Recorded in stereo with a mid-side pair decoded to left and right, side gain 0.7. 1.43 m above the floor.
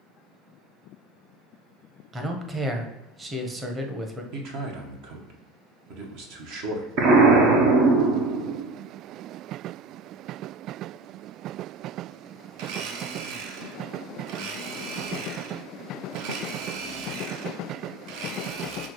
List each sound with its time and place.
2.1 s a man speaking: 20° right, 0.9 m
4.3 s a man speaking: 65° right, 1.1 m
7.0 s an explosion: 65° right, 0.8 m
12.6 s a blender: 70° right, 0.5 m